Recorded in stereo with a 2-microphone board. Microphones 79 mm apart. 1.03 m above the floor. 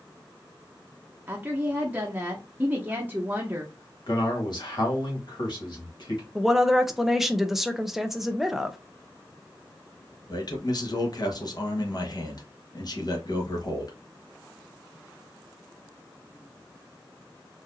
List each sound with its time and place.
1.3 s a woman speaking: 20° right (ahead or behind), 0.8 m
4.1 s a man speaking: 60° left (ahead or behind), 1.7 m
6.3 s a woman speaking: 5° right (ahead or behind), 0.6 m
10.3 s a man speaking: 50° left (ahead or behind), 1.1 m